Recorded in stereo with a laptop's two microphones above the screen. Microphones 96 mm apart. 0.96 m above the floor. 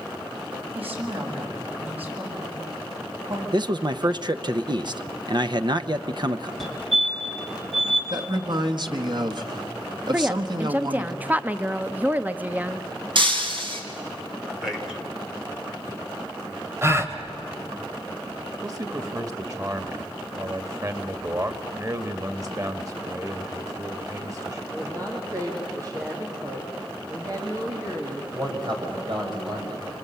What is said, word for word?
He smiled at her and spoke. This was my first trip to the East, and I had not yet become a... That reminds me of, of Hurry something up and I jump down. Trot, my girl. Your legs are young. Right. Pussy prefers the charm, while our friend in the dog merely runs down his way and cultural things. I was not afraid of the shabby coat. We had no yearning. One couple of dogs in London.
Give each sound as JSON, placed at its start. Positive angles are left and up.
{"t": 0.8, "sound": "a woman speaking", "side_deg": -85, "distance_m": 7.5}
{"t": 3.5, "sound": "a man speaking", "side_deg": -50, "distance_m": 0.8}
{"t": 6.6, "sound": "a fire alarm", "side_deg": 5, "distance_m": 3.5}
{"t": 8.1, "sound": "a man speaking", "side_deg": -50, "distance_m": 1.4}
{"t": 10.1, "sound": "a woman speaking", "side_deg": -15, "distance_m": 0.8}
{"t": 13.2, "sound": "breaking glass", "side_deg": -60, "distance_m": 2.5}
{"t": 14.6, "sound": "a man speaking", "side_deg": -5, "distance_m": 2.5}
{"t": 16.8, "sound": "a gasp", "side_deg": -30, "distance_m": 1.2}
{"t": 18.6, "sound": "a man speaking", "side_deg": -35, "distance_m": 1.8}
{"t": 24.7, "sound": "a woman speaking", "side_deg": -40, "distance_m": 2.0}
{"t": 28.3, "sound": "a man speaking", "side_deg": -55, "distance_m": 4.5}